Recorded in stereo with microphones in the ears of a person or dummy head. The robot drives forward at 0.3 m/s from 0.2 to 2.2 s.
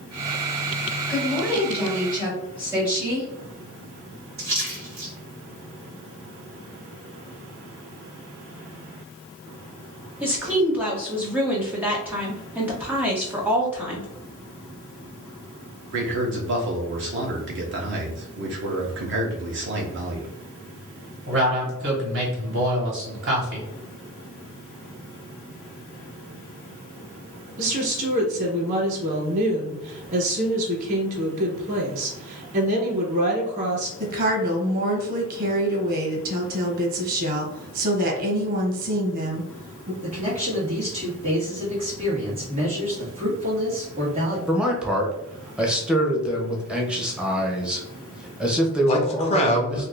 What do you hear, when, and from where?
1.1 s a woman speaking: 5° right (ahead or behind), 1.5 m
4.4 s a splash: 50° right (ahead or behind), 1.2 m
10.2 s a woman speaking: 10° right (ahead or behind), 0.8 m
15.9 s a man speaking: 55° right (ahead or behind), 0.8 m
21.3 s a man speaking: 60° right (ahead or behind), 1.4 m
27.6 s a woman speaking: 40° right (ahead or behind), 0.9 m
34.0 s a woman speaking: 50° right (ahead or behind), 1.2 m
40.0 s a man speaking: 40° right (ahead or behind), 1.3 m
44.5 s a man speaking: 5° right (ahead or behind), 0.6 m
48.9 s a man speaking: 30° left (ahead or behind), 0.6 m